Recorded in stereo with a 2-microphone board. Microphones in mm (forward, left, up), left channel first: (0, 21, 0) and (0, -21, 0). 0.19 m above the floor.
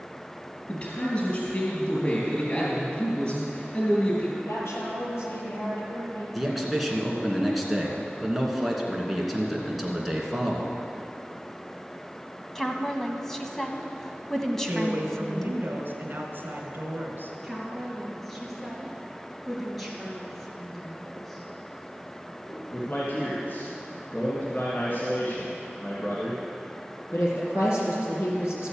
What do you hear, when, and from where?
0.7 s a man speaking: 30° left (ahead or behind), 3.5 m
4.4 s a woman speaking: 75° left (ahead or behind), 4.5 m
6.3 s a man speaking: centre (ahead or behind), 2 m
12.6 s a woman speaking: 10° left (ahead or behind), 1.1 m
14.7 s a woman speaking: 45° right (ahead or behind), 2 m
17.4 s a woman speaking: 5° left (ahead or behind), 3 m
22.7 s a man speaking: 50° left (ahead or behind), 2 m
27.1 s a woman speaking: 75° left (ahead or behind), 5 m